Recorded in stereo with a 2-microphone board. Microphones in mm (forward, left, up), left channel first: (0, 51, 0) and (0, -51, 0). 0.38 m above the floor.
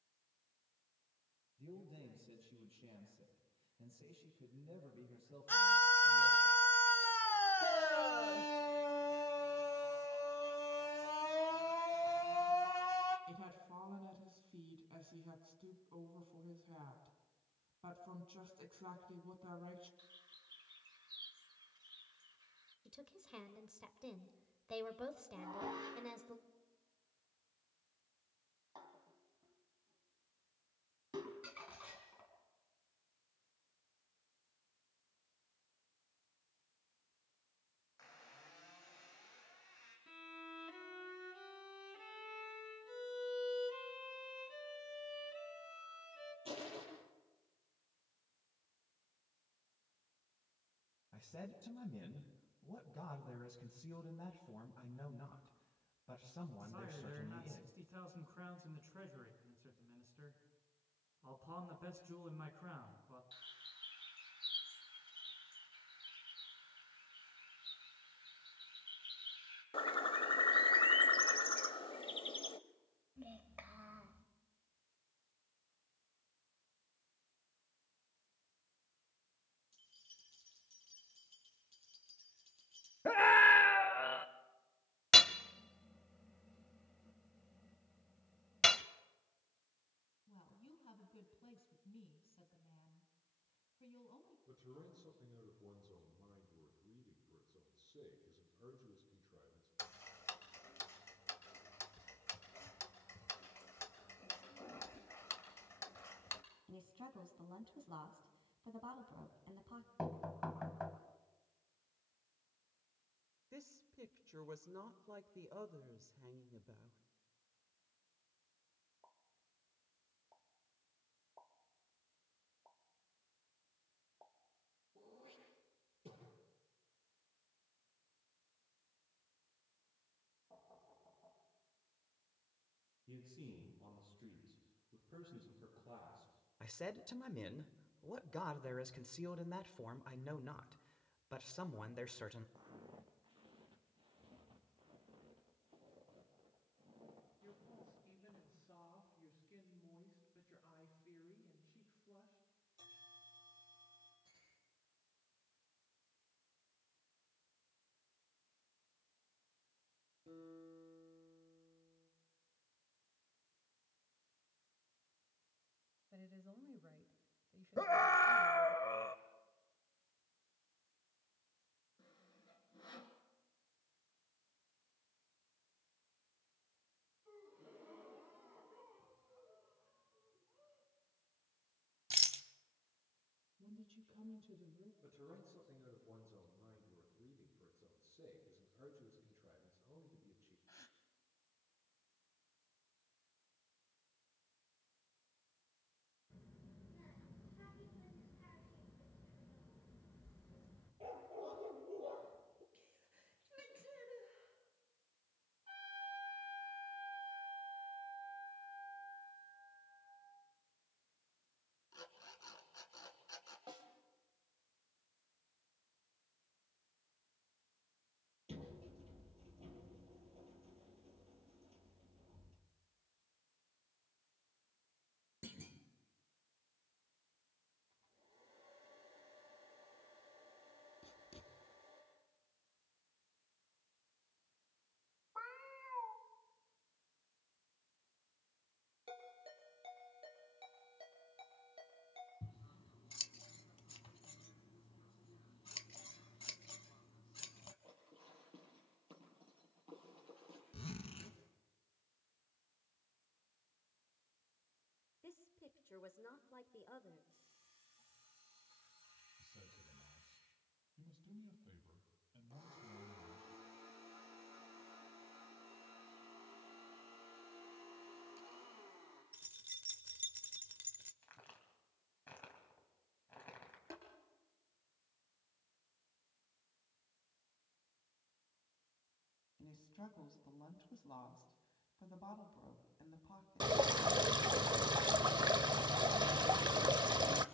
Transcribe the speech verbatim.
The old dame said she would sham sick, and say she could never be herself again unless she... It had fallen at his feet as he had stooped over for his hat, but from just exactly what direction... She took his hand and stepped in. They were both standing, and as the... I said to my men, what god there is concealed in that form I know not, but someone Sire, there certainly there are not is. sixty thousand crowns in the treasury, answered the minister. I'll pawn the best jewel in my crown, but... Well, you'll have a good place with me, said the man, for you'll only... But to write something out of one's own mind worth reading for its own sake is an arduous contrivance. In his struggles, the lunch was lost, for the bottle broke, and the pot... This picture was not like the others hanging about. He had seen on the streets, with persons of her class. I said to my men, what god there is concealed in that form I know not, but someone there certain... Your pulse even and soft, your skin moist, but your eye fiery and cheek flushed. But it is only right that you should... When did you come into the room? But to write something out of one's own mind worth reading for its own sake is an arduous contrivance only to be achieved. This picture was not like the others. He said to the mouse, you must do me a favor and run to my room. In his struggles, the lunch was lost, for the bottle broke and the pot...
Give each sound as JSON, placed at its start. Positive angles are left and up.
{"t": 1.6, "sound": "a man speaking", "side_deg": -80, "distance_m": 7.5}
{"t": 5.5, "sound": "a scream", "side_deg": 20, "distance_m": 1.7}
{"t": 7.6, "sound": "a shout", "side_deg": 35, "distance_m": 2.5}
{"t": 13.3, "sound": "a woman speaking", "side_deg": -65, "distance_m": 3.0}
{"t": 20.0, "sound": "a bird", "side_deg": -45, "distance_m": 1.1}
{"t": 22.9, "sound": "a woman speaking", "side_deg": -5, "distance_m": 1.2}
{"t": 25.4, "sound": "dishes clattering", "side_deg": -45, "distance_m": 1.8}
{"t": 31.2, "sound": "crumpling", "side_deg": -15, "distance_m": 4.0}
{"t": 38.0, "sound": "a squeak", "side_deg": 35, "distance_m": 5.5}
{"t": 40.1, "sound": "a violin", "side_deg": -10, "distance_m": 3.0}
{"t": 46.5, "sound": "crushing", "side_deg": -70, "distance_m": 8.5}
{"t": 51.1, "sound": "a man speaking", "side_deg": 25, "distance_m": 2.5}
{"t": 56.6, "sound": "a man speaking", "side_deg": -25, "distance_m": 4.0}
{"t": 63.3, "sound": "a bird", "side_deg": -55, "distance_m": 2.5}
{"t": 69.7, "sound": "a bird", "side_deg": 60, "distance_m": 0.6}
{"t": 73.2, "sound": "a child speaking", "side_deg": -20, "distance_m": 1.4}
{"t": 79.7, "sound": "keys jangling", "side_deg": -75, "distance_m": 8.0}
{"t": 83.0, "sound": "a scream", "side_deg": 20, "distance_m": 0.9}
{"t": 85.1, "sound": "hammering", "side_deg": 5, "distance_m": 0.5}
{"t": 90.3, "sound": "a woman speaking", "side_deg": 70, "distance_m": 2.5}
{"t": 94.5, "sound": "a man speaking", "side_deg": -40, "distance_m": 6.5}
{"t": 99.8, "sound": "ticking", "side_deg": 30, "distance_m": 1.1}
{"t": 106.7, "sound": "a woman speaking", "side_deg": -55, "distance_m": 2.5}
{"t": 110.0, "sound": "knocking", "side_deg": -5, "distance_m": 1.6}
{"t": 113.5, "sound": "a woman speaking", "side_deg": -30, "distance_m": 1.0}
{"t": 119.0, "sound": "a pop", "side_deg": -10, "distance_m": 1.2}
{"t": 125.0, "sound": "throat clearing", "side_deg": -80, "distance_m": 9.5}
{"t": 130.5, "sound": "knocking", "side_deg": 10, "distance_m": 9.5}
{"t": 133.1, "sound": "a man speaking", "side_deg": -50, "distance_m": 8.0}
{"t": 136.6, "sound": "a man speaking", "side_deg": 10, "distance_m": 0.9}
{"t": 142.6, "sound": "footsteps", "side_deg": -45, "distance_m": 1.5}
{"t": 147.4, "sound": "a woman speaking", "side_deg": 25, "distance_m": 6.5}
{"t": 152.8, "sound": "a bell", "side_deg": -40, "distance_m": 5.0}
{"t": 154.2, "sound": "a clink", "side_deg": -55, "distance_m": 10.0}
{"t": 160.3, "sound": "a guitar", "side_deg": -80, "distance_m": 5.5}
{"t": 166.1, "sound": "a woman speaking", "side_deg": -25, "distance_m": 1.7}
{"t": 167.8, "sound": "a scream", "side_deg": 35, "distance_m": 1.2}
{"t": 172.0, "sound": "sawing", "side_deg": 45, "distance_m": 1.7}
{"t": 177.2, "sound": "a gasp", "side_deg": -20, "distance_m": 3.0}
{"t": 182.1, "sound": "a rattle", "side_deg": -75, "distance_m": 0.6}
{"t": 183.6, "sound": "a woman speaking", "side_deg": -70, "distance_m": 4.5}
{"t": 185.0, "sound": "a man speaking", "side_deg": -30, "distance_m": 8.0}
{"t": 190.7, "sound": "a gasp", "side_deg": 35, "distance_m": 1.2}
{"t": 196.3, "sound": "a child speaking", "side_deg": 20, "distance_m": 4.5}
{"t": 201.0, "sound": "a dog barking", "side_deg": -65, "distance_m": 4.0}
{"t": 202.7, "sound": "a sneeze", "side_deg": -15, "distance_m": 5.5}
{"t": 205.7, "sound": "a trumpet", "side_deg": -75, "distance_m": 5.5}
{"t": 211.9, "sound": "an alarm clock", "side_deg": 35, "distance_m": 1.8}
{"t": 213.7, "sound": "a snare drum", "side_deg": -50, "distance_m": 2.5}
{"t": 218.5, "sound": "a sliding door", "side_deg": -85, "distance_m": 2.5}
{"t": 225.4, "sound": "a clunk", "side_deg": -20, "distance_m": 1.4}
{"t": 227.9, "sound": "a hair dryer", "side_deg": -85, "distance_m": 7.5}
{"t": 231.0, "sound": "writing", "side_deg": 85, "distance_m": 2.0}
{"t": 235.3, "sound": "a cat meowing", "side_deg": -5, "distance_m": 1.7}
{"t": 239.1, "sound": "a ringtone", "side_deg": -65, "distance_m": 3.5}
{"t": 242.4, "sound": "scissors", "side_deg": 65, "distance_m": 1.0}
{"t": 247.8, "sound": "dishes clattering", "side_deg": -65, "distance_m": 6.0}
{"t": 250.7, "sound": "a zipper", "side_deg": 75, "distance_m": 1.7}
{"t": 255.2, "sound": "a woman speaking", "side_deg": 25, "distance_m": 1.0}
{"t": 257.3, "sound": "an alarm clock", "side_deg": -80, "distance_m": 9.0}
{"t": 259.4, "sound": "a man speaking", "side_deg": -55, "distance_m": 3.0}
{"t": 262.5, "sound": "a blender", "side_deg": -80, "distance_m": 7.0}
{"t": 269.3, "sound": "keys jangling", "side_deg": -20, "distance_m": 0.6}
{"t": 271.2, "sound": "a crack", "side_deg": 20, "distance_m": 3.0}
{"t": 273.9, "sound": "tapping", "side_deg": -30, "distance_m": 4.0}
{"t": 279.6, "sound": "a woman speaking", "side_deg": 50, "distance_m": 2.5}
{"t": 283.6, "sound": "dripping", "side_deg": -45, "distance_m": 0.6}